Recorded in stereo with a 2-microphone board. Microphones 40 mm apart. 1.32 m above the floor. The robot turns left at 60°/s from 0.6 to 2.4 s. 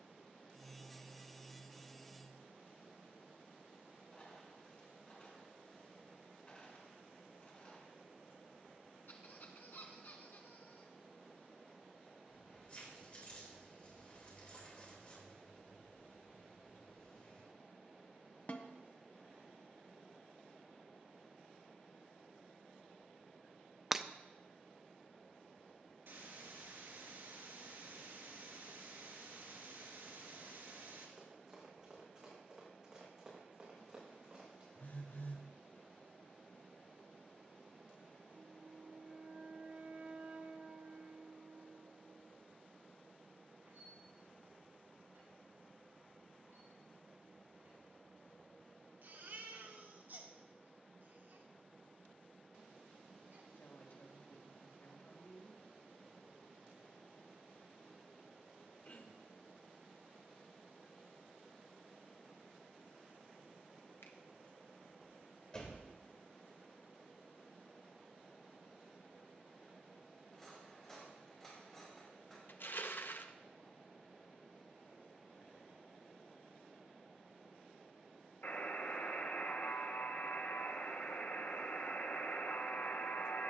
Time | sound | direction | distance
4.1 | a dropped coin | 30° left (ahead or behind) | 4 m
9.1 | a squeak | 60° left (ahead or behind) | 2 m
12.3 | keys jangling | 35° left (ahead or behind) | 4 m
18.5 | a snare drum | 40° left (ahead or behind) | 0.9 m
23.9 | breaking glass | 10° right (ahead or behind) | 0.5 m
26.1 | a hiss | 80° right | 2.5 m
31.2 | running footsteps | 15° right (ahead or behind) | 5.5 m
34.8 | a phone buzzing | 80° left | 6.5 m
38.3 | a flute | 35° right (ahead or behind) | 1.0 m
43.6 | a squeak | 60° right (ahead or behind) | 8 m
49.0 | a baby crying | 60° right (ahead or behind) | 1.7 m
53.5 | a woman speaking | 65° left (ahead or behind) | 3 m
58.9 | throat clearing | 45° left (ahead or behind) | 1.6 m
64.0 | a finger snap | 85° left | 1.1 m
65.5 | a door slam | 25° left (ahead or behind) | 3.5 m
70.3 | cutlery clinking | 10° left (ahead or behind) | 5 m
72.5 | crushing | 60° left (ahead or behind) | 0.7 m
78.4 | a buzzer | 65° left (ahead or behind) | 2 m